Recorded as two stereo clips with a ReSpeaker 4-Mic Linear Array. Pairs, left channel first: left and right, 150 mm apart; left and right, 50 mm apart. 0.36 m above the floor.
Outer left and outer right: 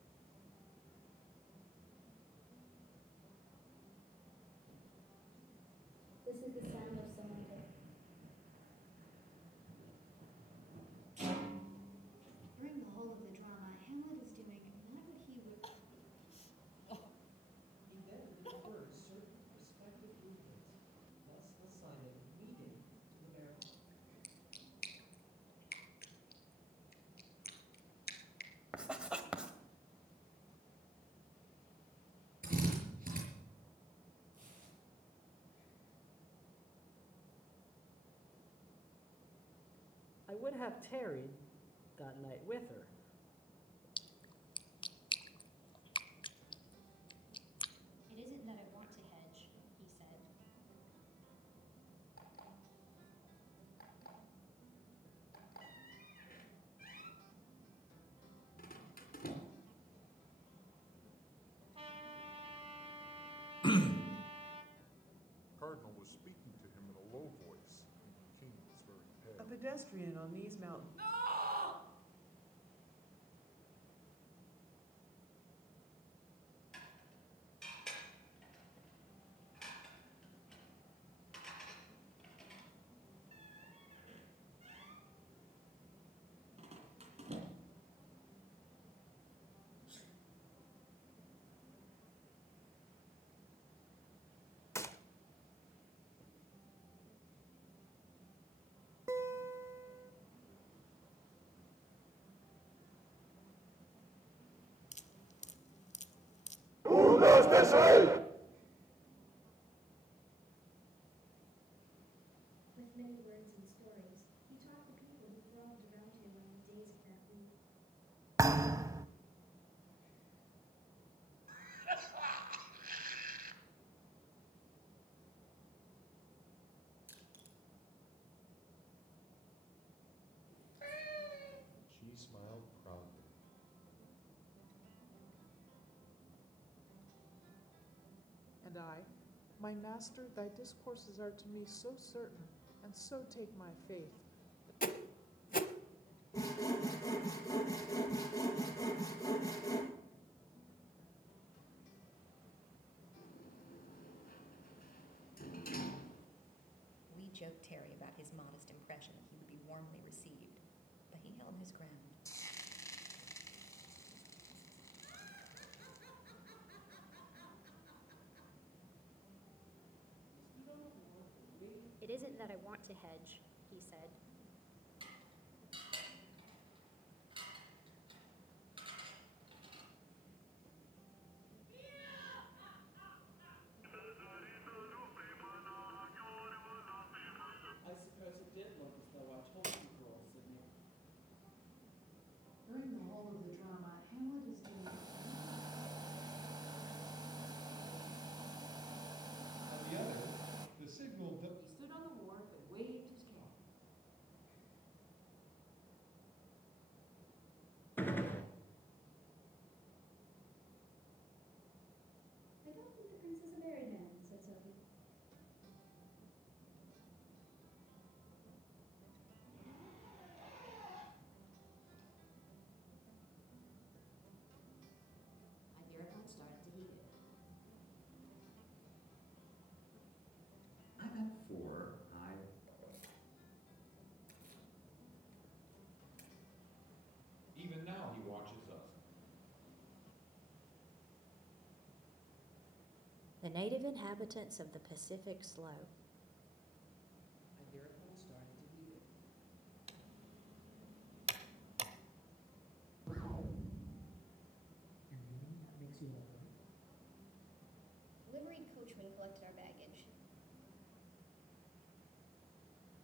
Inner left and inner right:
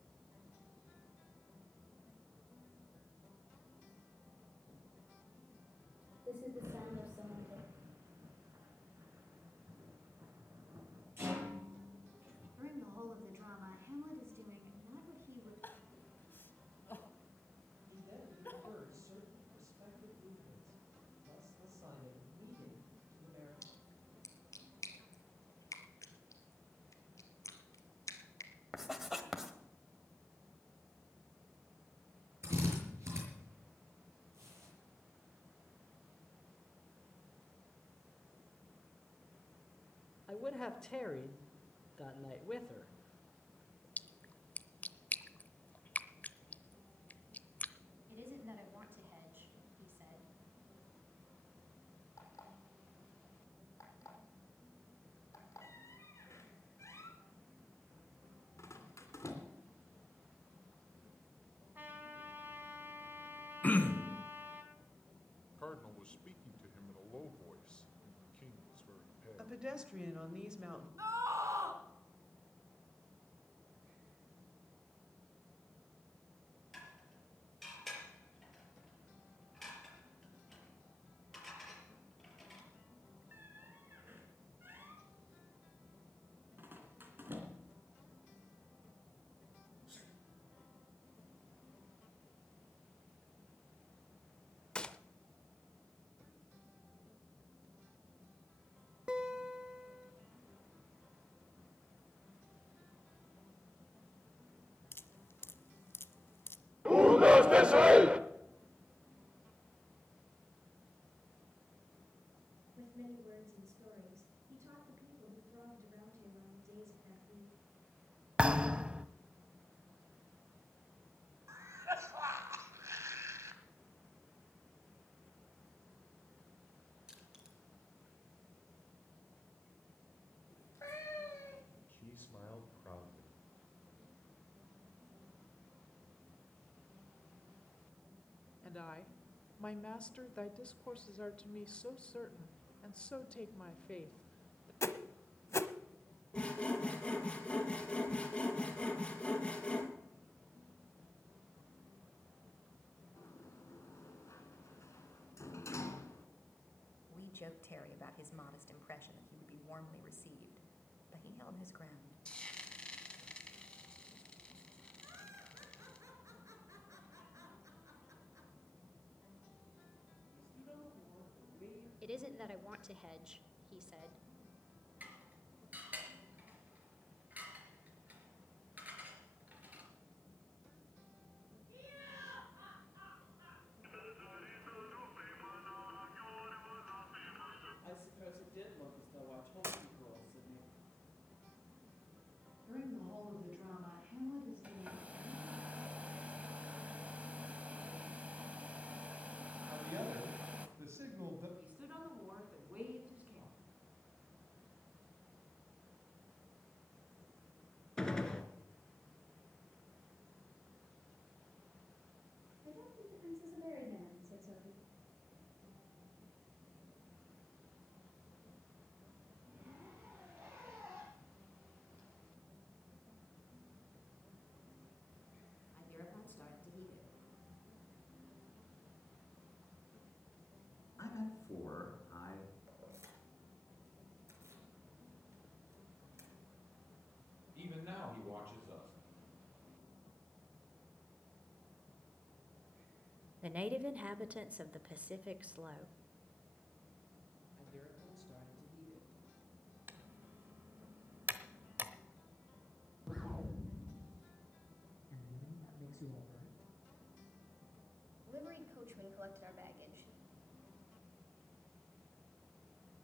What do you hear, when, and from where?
4.7 s typing on a keyboard: 30° right (ahead or behind), 10 m
6.6 s a crack: 60° right (ahead or behind), 3.5 m
11.2 s a rattle: 50° right (ahead or behind), 9.5 m
12.6 s a woman speaking: 55° right (ahead or behind), 3.5 m
15.6 s crying: 40° left (ahead or behind), 1.2 m
17.9 s a man speaking: 80° right, 8.5 m
23.6 s a splash: 85° left, 1.8 m
28.7 s writing: 5° right (ahead or behind), 1.9 m
32.4 s a drill: 60° right (ahead or behind), 6.5 m
34.3 s tearing paper: 60° right (ahead or behind), 8.5 m
40.3 s a man speaking: 10° left (ahead or behind), 0.9 m
44.0 s a splash: 30° left (ahead or behind), 0.7 m
48.1 s a woman speaking: 40° right (ahead or behind), 3.5 m
52.2 s an alarm clock: 70° left (ahead or behind), 5 m
55.6 s a squeak: 70° left (ahead or behind), 3 m
61.8 s a trumpet: 35° right (ahead or behind), 3 m
63.6 s throat clearing: 30° left (ahead or behind), 1.2 m
65.6 s a man speaking: 20° left (ahead or behind), 1.1 m
69.4 s a woman speaking: 15° right (ahead or behind), 1.9 m
71.0 s a scream: 70° right (ahead or behind), 3 m
76.7 s dishes clattering: 5° left (ahead or behind), 5 m
83.3 s a squeak: 40° right (ahead or behind), 3 m
89.9 s a sneeze: 5° right (ahead or behind), 2 m
94.8 s a gunshot: 15° left (ahead or behind), 0.8 m
99.1 s a guitar: 15° right (ahead or behind), 0.8 m
104.9 s dripping: 45° left (ahead or behind), 0.7 m
106.8 s a shout: 20° right (ahead or behind), 0.8 m
112.8 s a woman speaking: 65° right (ahead or behind), 6 m
118.4 s a thud: 20° right (ahead or behind), 0.8 m
121.5 s a cough: 65° right (ahead or behind), 2.5 m
127.1 s crushing: 15° right (ahead or behind), 3 m
130.5 s a cat meowing: 55° left (ahead or behind), 5.5 m
131.9 s a man speaking: 35° left (ahead or behind), 1.3 m
138.6 s a woman speaking: 20° left (ahead or behind), 1.0 m
144.8 s a whoosh: 60° left (ahead or behind), 0.9 m
146.3 s sawing: 20° left (ahead or behind), 2.5 m
153.2 s a sliding door: 65° left (ahead or behind), 1.7 m
157.1 s a woman speaking: 50° left (ahead or behind), 1.6 m
162.2 s frying: 20° left (ahead or behind), 1.9 m
165.0 s laughter: 75° right (ahead or behind), 5 m
170.3 s a woman speaking: 25° left (ahead or behind), 8 m
172.0 s a woman speaking: 15° right (ahead or behind), 0.8 m
175.0 s dishes clattering: 30° right (ahead or behind), 4 m
181.7 s laughter: 75° right (ahead or behind), 6 m
183.8 s singing: 5° right (ahead or behind), 1.9 m
187.8 s a woman speaking: 40° left (ahead or behind), 8 m
189.6 s a gunshot: 50° right (ahead or behind), 0.8 m
192.7 s a woman speaking: 25° right (ahead or behind), 9.5 m
194.6 s a hair dryer: 25° right (ahead or behind), 1.5 m
199.7 s a woman speaking: 60° right (ahead or behind), 3 m
201.6 s a woman speaking: 30° right (ahead or behind), 4.5 m
208.0 s a gunshot: 10° left (ahead or behind), 1.7 m
212.6 s a woman speaking: 75° right (ahead or behind), 7.5 m
219.4 s a zipper: 45° right (ahead or behind), 5.5 m
225.7 s a woman speaking: 35° left (ahead or behind), 4 m
231.0 s a man speaking: 65° left (ahead or behind), 4.5 m
232.7 s keys jangling: 60° right (ahead or behind), 4.5 m
237.6 s a man speaking: 50° right (ahead or behind), 9 m
243.4 s a woman speaking: 25° right (ahead or behind), 0.9 m
247.5 s a woman speaking: centre (ahead or behind), 6 m
249.9 s typing on a keyboard: 40° right (ahead or behind), 1.1 m
253.1 s an explosion: 5° right (ahead or behind), 3 m
255.1 s a man speaking: 70° left (ahead or behind), 2.5 m
258.3 s a woman speaking: 50° right (ahead or behind), 2.5 m